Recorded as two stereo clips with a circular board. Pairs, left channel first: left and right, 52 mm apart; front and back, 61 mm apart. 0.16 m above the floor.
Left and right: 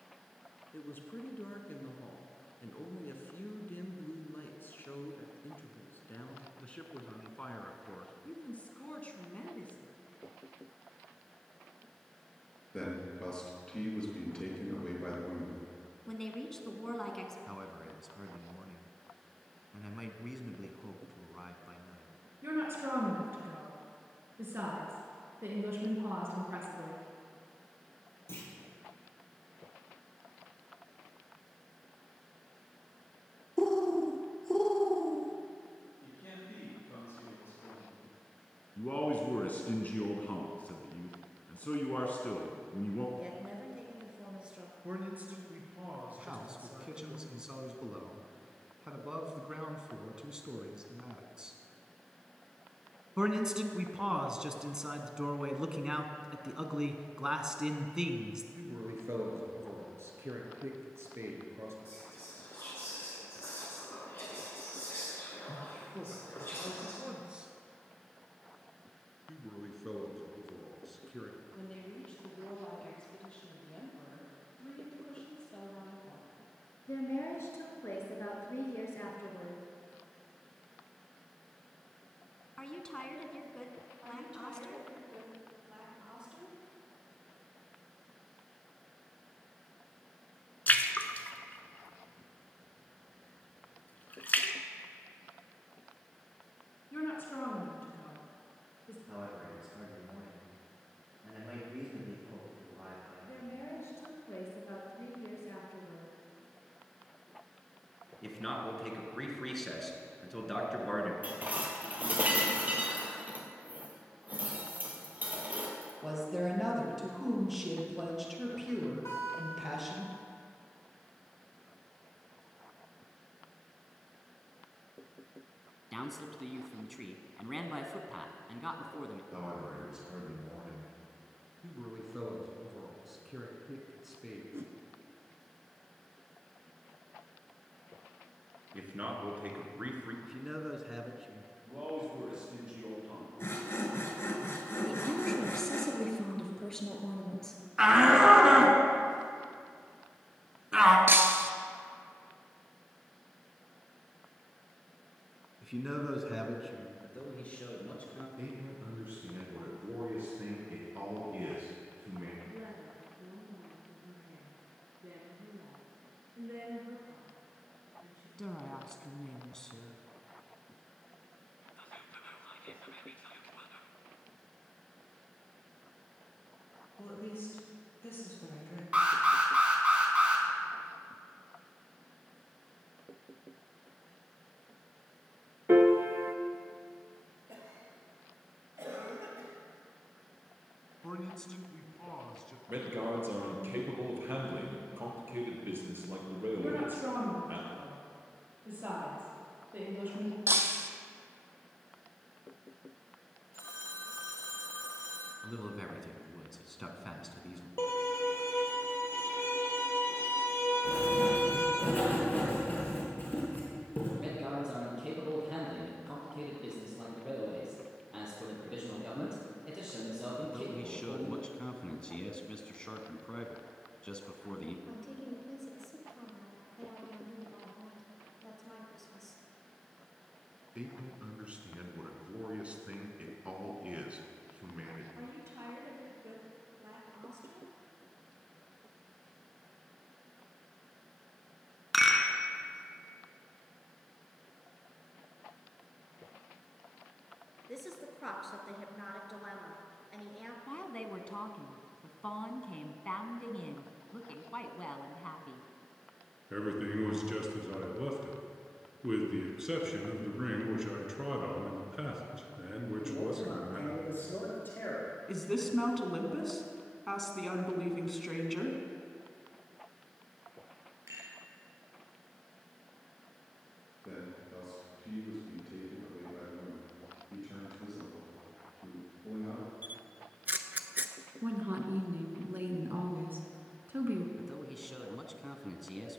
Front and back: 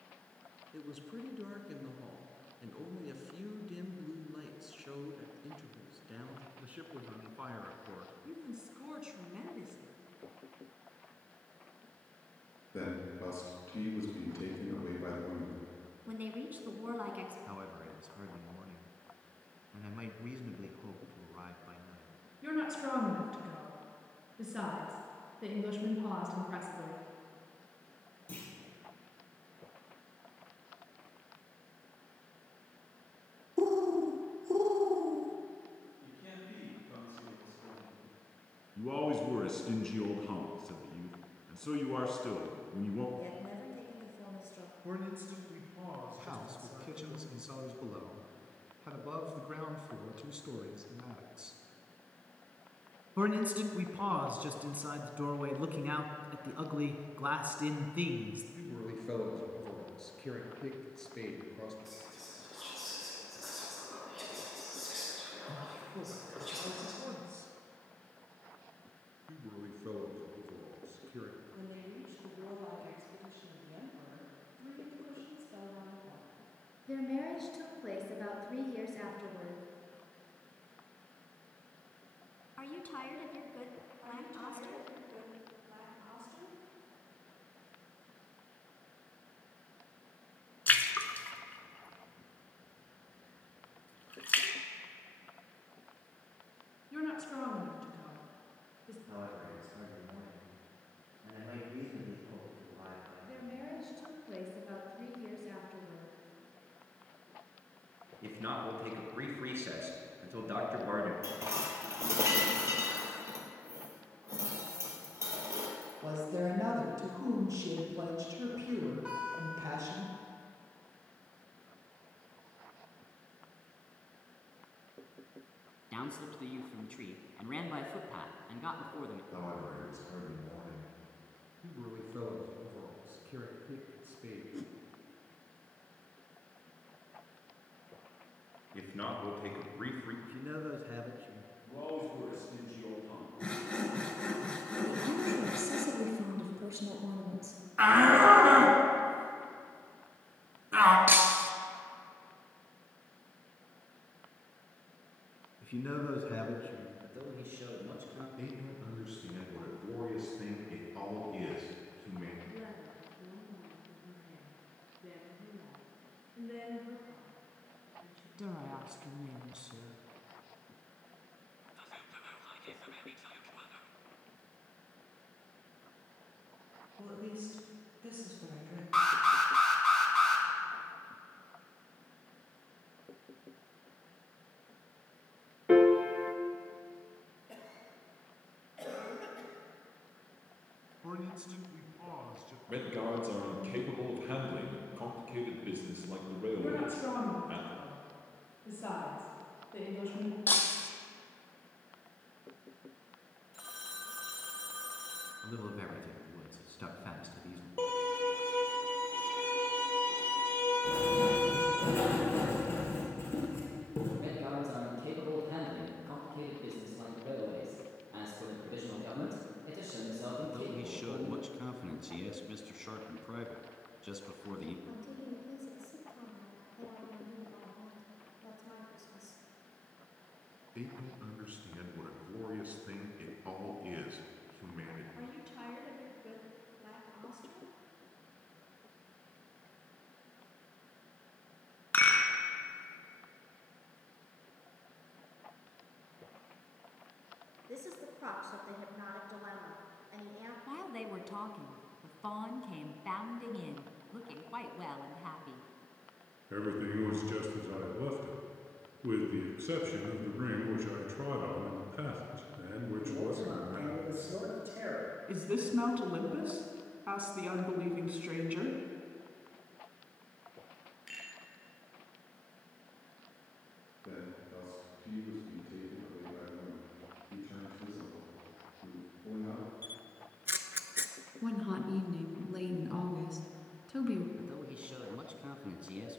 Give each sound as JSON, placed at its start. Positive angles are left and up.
{"t": 0.7, "sound": "a woman speaking", "azimuth_deg": 100, "distance_m": 1.4}
{"t": 6.6, "sound": "a man speaking", "azimuth_deg": 140, "distance_m": 1.4}
{"t": 8.2, "sound": "a woman speaking", "azimuth_deg": 115, "distance_m": 1.5}
{"t": 12.7, "sound": "a man speaking", "azimuth_deg": 20, "distance_m": 3.5}
{"t": 16.1, "sound": "a woman speaking", "azimuth_deg": 165, "distance_m": 1.5}
{"t": 17.5, "sound": "a man speaking", "azimuth_deg": -175, "distance_m": 1.1}
{"t": 22.4, "sound": "a woman speaking", "azimuth_deg": -100, "distance_m": 2.5}
{"t": 28.3, "sound": "a clunk", "azimuth_deg": 55, "distance_m": 3.5}
{"t": 33.6, "sound": "a bird", "azimuth_deg": 170, "distance_m": 1.1}
{"t": 36.0, "sound": "a man speaking", "azimuth_deg": 50, "distance_m": 6.5}
{"t": 38.8, "sound": "a man speaking", "azimuth_deg": 75, "distance_m": 1.2}
{"t": 43.2, "sound": "a woman speaking", "azimuth_deg": -25, "distance_m": 2.5}
{"t": 44.8, "sound": "a man speaking", "azimuth_deg": -140, "distance_m": 3.0}
{"t": 46.2, "sound": "a man speaking", "azimuth_deg": -135, "distance_m": 1.3}
{"t": 53.2, "sound": "a man speaking", "azimuth_deg": -155, "distance_m": 1.2}
{"t": 58.6, "sound": "a man speaking", "azimuth_deg": -80, "distance_m": 2.5}
{"t": 61.9, "sound": "whispering", "azimuth_deg": 90, "distance_m": 2.0}
{"t": 65.9, "sound": "a man speaking", "azimuth_deg": -155, "distance_m": 1.8}
{"t": 69.3, "sound": "a man speaking", "azimuth_deg": 175, "distance_m": 1.8}
{"t": 71.5, "sound": "a woman speaking", "azimuth_deg": 155, "distance_m": 5.0}
{"t": 76.9, "sound": "a woman speaking", "azimuth_deg": 85, "distance_m": 2.5}
{"t": 82.6, "sound": "a woman speaking", "azimuth_deg": 30, "distance_m": 1.3}
{"t": 84.0, "sound": "a woman speaking", "azimuth_deg": -160, "distance_m": 4.5}
{"t": 90.7, "sound": "a splash", "azimuth_deg": 50, "distance_m": 0.9}
{"t": 96.9, "sound": "a woman speaking", "azimuth_deg": 80, "distance_m": 2.0}
{"t": 99.1, "sound": "a man speaking", "azimuth_deg": -160, "distance_m": 5.0}
{"t": 103.3, "sound": "a woman speaking", "azimuth_deg": 85, "distance_m": 3.5}
{"t": 108.2, "sound": "a man speaking", "azimuth_deg": 175, "distance_m": 2.5}
{"t": 111.2, "sound": "dishes clattering", "azimuth_deg": -145, "distance_m": 2.5}
{"t": 116.0, "sound": "a woman speaking", "azimuth_deg": -175, "distance_m": 3.5}
{"t": 119.0, "sound": "a guitar", "azimuth_deg": 110, "distance_m": 6.0}
{"t": 125.9, "sound": "a man speaking", "azimuth_deg": 5, "distance_m": 1.1}
{"t": 129.3, "sound": "a man speaking", "azimuth_deg": -15, "distance_m": 4.0}
{"t": 131.6, "sound": "a man speaking", "azimuth_deg": -175, "distance_m": 1.8}
{"t": 134.5, "sound": "a whoosh", "azimuth_deg": -85, "distance_m": 1.2}
{"t": 138.7, "sound": "a man speaking", "azimuth_deg": -45, "distance_m": 2.5}
{"t": 140.2, "sound": "a man speaking", "azimuth_deg": -165, "distance_m": 1.2}
{"t": 141.6, "sound": "a man speaking", "azimuth_deg": -20, "distance_m": 6.0}
{"t": 143.4, "sound": "sawing", "azimuth_deg": 70, "distance_m": 1.7}
{"t": 144.8, "sound": "a woman speaking", "azimuth_deg": 170, "distance_m": 2.5}
{"t": 147.8, "sound": "a shout", "azimuth_deg": -155, "distance_m": 1.9}
{"t": 151.1, "sound": "breaking glass", "azimuth_deg": -130, "distance_m": 0.8}
{"t": 155.6, "sound": "a man speaking", "azimuth_deg": -10, "distance_m": 1.6}
{"t": 157.0, "sound": "a man speaking", "azimuth_deg": 145, "distance_m": 3.0}
{"t": 158.4, "sound": "a man speaking", "azimuth_deg": -100, "distance_m": 2.0}
{"t": 162.4, "sound": "a woman speaking", "azimuth_deg": -95, "distance_m": 1.8}
{"t": 168.4, "sound": "a woman speaking", "azimuth_deg": 145, "distance_m": 1.0}
{"t": 171.8, "sound": "whispering", "azimuth_deg": 105, "distance_m": 1.2}
{"t": 177.0, "sound": "a woman speaking", "azimuth_deg": 125, "distance_m": 4.0}
{"t": 178.9, "sound": "an alarm", "azimuth_deg": -70, "distance_m": 2.5}
{"t": 185.7, "sound": "a piano", "azimuth_deg": -115, "distance_m": 1.0}
{"t": 187.5, "sound": "a cough", "azimuth_deg": -85, "distance_m": 4.0}
{"t": 191.0, "sound": "a man speaking", "azimuth_deg": 145, "distance_m": 1.2}
{"t": 192.7, "sound": "a man speaking", "azimuth_deg": -125, "distance_m": 3.0}
{"t": 196.6, "sound": "a woman speaking", "azimuth_deg": -45, "distance_m": 5.5}
{"t": 200.5, "sound": "breaking glass", "azimuth_deg": -55, "distance_m": 1.0}
{"t": 203.5, "sound": "a phone ringing", "azimuth_deg": 95, "distance_m": 1.9}
{"t": 205.4, "sound": "a man speaking", "azimuth_deg": 10, "distance_m": 1.6}
{"t": 207.8, "sound": "a violin", "azimuth_deg": 55, "distance_m": 1.8}
{"t": 210.8, "sound": "writing", "azimuth_deg": 40, "distance_m": 4.0}
{"t": 214.2, "sound": "a man speaking", "azimuth_deg": -165, "distance_m": 3.0}
{"t": 220.4, "sound": "a man speaking", "azimuth_deg": 115, "distance_m": 1.3}
{"t": 224.9, "sound": "a woman speaking", "azimuth_deg": 5, "distance_m": 3.5}
{"t": 230.8, "sound": "a man speaking", "azimuth_deg": -140, "distance_m": 1.7}
{"t": 235.2, "sound": "a woman speaking", "azimuth_deg": -105, "distance_m": 4.0}
{"t": 241.9, "sound": "a rattle", "azimuth_deg": 0, "distance_m": 1.6}
{"t": 247.7, "sound": "a woman speaking", "azimuth_deg": 180, "distance_m": 2.0}
{"t": 250.7, "sound": "a woman speaking", "azimuth_deg": 85, "distance_m": 1.0}
{"t": 256.5, "sound": "a man speaking", "azimuth_deg": -165, "distance_m": 2.5}
{"t": 263.0, "sound": "a man speaking", "azimuth_deg": 135, "distance_m": 6.0}
{"t": 265.3, "sound": "a woman speaking", "azimuth_deg": 170, "distance_m": 1.6}
{"t": 271.1, "sound": "a rattle", "azimuth_deg": -95, "distance_m": 1.5}
{"t": 274.1, "sound": "a man speaking", "azimuth_deg": 5, "distance_m": 3.5}
{"t": 279.8, "sound": "a camera shutter", "azimuth_deg": -135, "distance_m": 0.7}
{"t": 281.4, "sound": "a woman speaking", "azimuth_deg": -90, "distance_m": 1.7}
{"t": 284.4, "sound": "a man speaking", "azimuth_deg": 180, "distance_m": 1.1}